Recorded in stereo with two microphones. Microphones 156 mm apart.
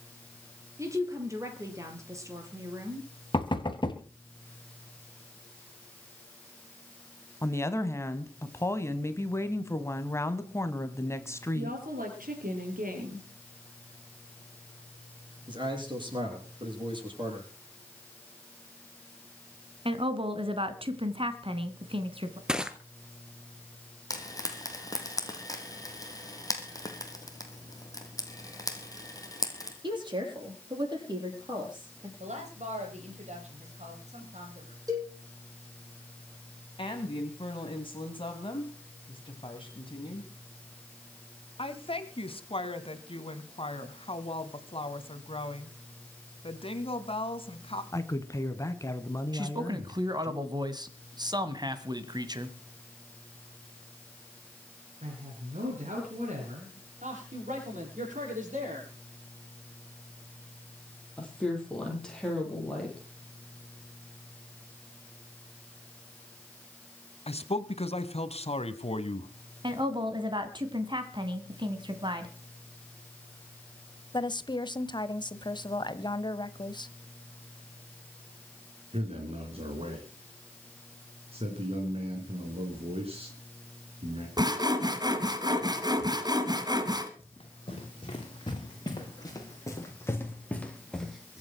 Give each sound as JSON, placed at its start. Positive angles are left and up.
{"t": 0.8, "sound": "a woman speaking", "side_deg": -20, "distance_m": 4.0}
{"t": 3.3, "sound": "knocking", "side_deg": 30, "distance_m": 1.6}
{"t": 7.4, "sound": "a woman speaking", "side_deg": 15, "distance_m": 1.3}
{"t": 11.6, "sound": "a woman speaking", "side_deg": -70, "distance_m": 5.5}
{"t": 15.5, "sound": "a man speaking", "side_deg": -30, "distance_m": 7.0}
{"t": 19.9, "sound": "a woman speaking", "side_deg": -35, "distance_m": 2.0}
{"t": 22.5, "sound": "crushing", "side_deg": -5, "distance_m": 1.2}
{"t": 24.1, "sound": "frying", "side_deg": 25, "distance_m": 3.0}
{"t": 29.8, "sound": "a woman speaking", "side_deg": -30, "distance_m": 7.0}
{"t": 32.2, "sound": "a woman speaking", "side_deg": -50, "distance_m": 6.0}
{"t": 34.9, "sound": "a cowbell", "side_deg": -25, "distance_m": 8.5}
{"t": 36.8, "sound": "a woman speaking", "side_deg": 35, "distance_m": 1.9}
{"t": 41.6, "sound": "a woman speaking", "side_deg": 35, "distance_m": 2.0}
{"t": 47.9, "sound": "a man speaking", "side_deg": 20, "distance_m": 1.8}
{"t": 49.3, "sound": "a man speaking", "side_deg": -30, "distance_m": 1.6}
{"t": 55.0, "sound": "a man speaking", "side_deg": -50, "distance_m": 5.0}
{"t": 57.0, "sound": "a man speaking", "side_deg": -55, "distance_m": 8.0}
{"t": 61.2, "sound": "a woman speaking", "side_deg": 5, "distance_m": 6.5}
{"t": 67.3, "sound": "a man speaking", "side_deg": 40, "distance_m": 1.5}
{"t": 69.6, "sound": "a woman speaking", "side_deg": -30, "distance_m": 1.9}
{"t": 74.1, "sound": "a woman speaking", "side_deg": 30, "distance_m": 1.0}
{"t": 78.9, "sound": "a man speaking", "side_deg": -40, "distance_m": 3.0}
{"t": 84.4, "sound": "sawing", "side_deg": -25, "distance_m": 1.8}
{"t": 87.2, "sound": "running footsteps", "side_deg": 40, "distance_m": 7.0}